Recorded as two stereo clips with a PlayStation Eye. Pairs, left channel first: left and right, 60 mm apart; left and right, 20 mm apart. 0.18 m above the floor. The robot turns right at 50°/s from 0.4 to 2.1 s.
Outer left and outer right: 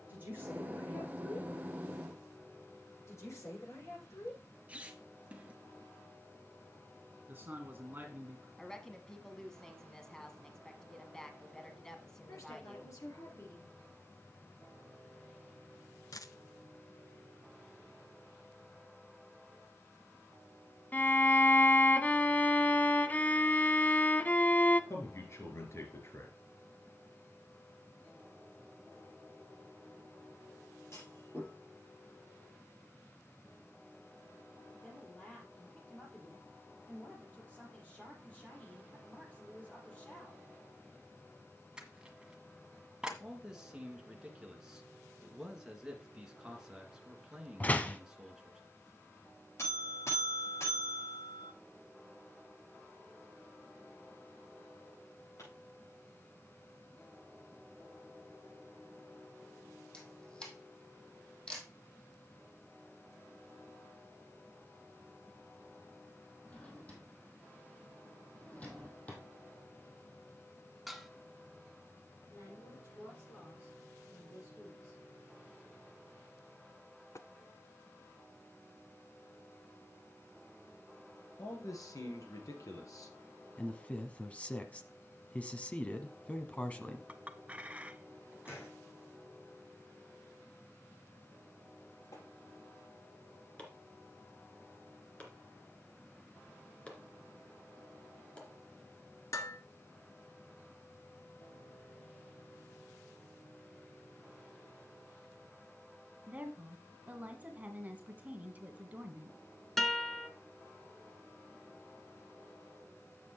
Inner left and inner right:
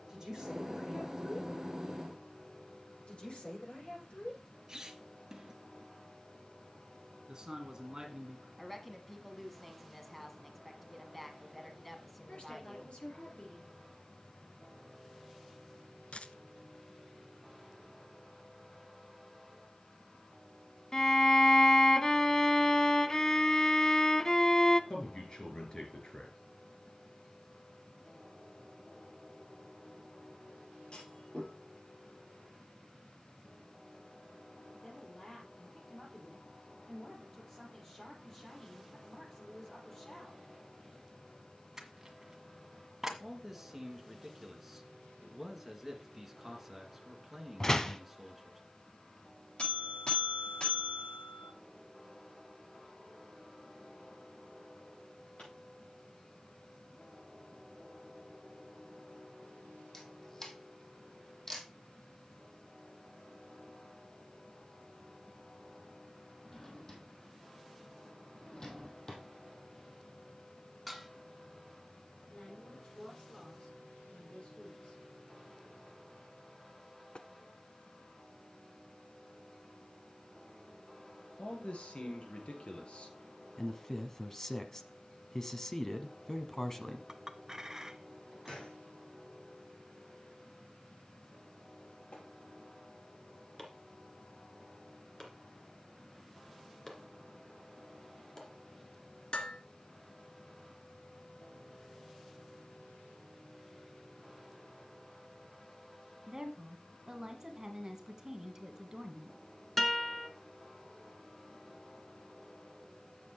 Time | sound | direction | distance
0.1 | a woman speaking | 30° right | 7.5 m
3.1 | a woman speaking | 50° left (ahead or behind) | 7.5 m
4.7 | a squeak | 20° right (ahead or behind) | 1.1 m
7.3 | a man speaking | 30° right (ahead or behind) | 1.5 m
8.6 | a woman speaking | 10° left (ahead or behind) | 1.3 m
12.3 | a woman speaking | 60° left (ahead or behind) | 4 m
16.1 | a dropped coin | 70° left (ahead or behind) | 0.5 m
20.9 | a violin | 30° left (ahead or behind) | 0.6 m
24.9 | a man speaking | 50° left (ahead or behind) | 4 m
30.9 | a clunk | 45° left (ahead or behind) | 4 m
34.8 | a woman speaking | 20° left (ahead or behind) | 6 m
41.8 | crushing | 15° right (ahead or behind) | 1.7 m
43.2 | a man speaking | 10° right (ahead or behind) | 2 m
47.6 | a door slam | 25° left (ahead or behind) | 0.8 m
49.6 | a buzzer | 45° left (ahead or behind) | 6.5 m
55.4 | a pop | 65° left (ahead or behind) | 6.5 m
59.9 | a camera shutter | 15° left (ahead or behind) | 2.5 m
66.5 | a drawer | 20° left (ahead or behind) | 2.5 m
70.9 | dishes clattering | centre (ahead or behind) | 1.2 m
72.3 | a woman speaking | 60° left (ahead or behind) | 6.5 m
77.2 | tapping | 55° left (ahead or behind) | 0.6 m
81.4 | a man speaking | 70° left (ahead or behind) | 2.5 m
83.6 | a man speaking | 20° left (ahead or behind) | 1.1 m
87.1 | a clink | 20° right (ahead or behind) | 0.6 m
88.5 | a gunshot | 40° left (ahead or behind) | 3 m
92.1 | tapping | 70° left (ahead or behind) | 3 m
93.6 | chopping | 20° left (ahead or behind) | 2.5 m
99.3 | dishes clattering | 60° left (ahead or behind) | 1.4 m
106.3 | a woman speaking | 25° right (ahead or behind) | 1.5 m
109.8 | a guitar | 5° left (ahead or behind) | 1.1 m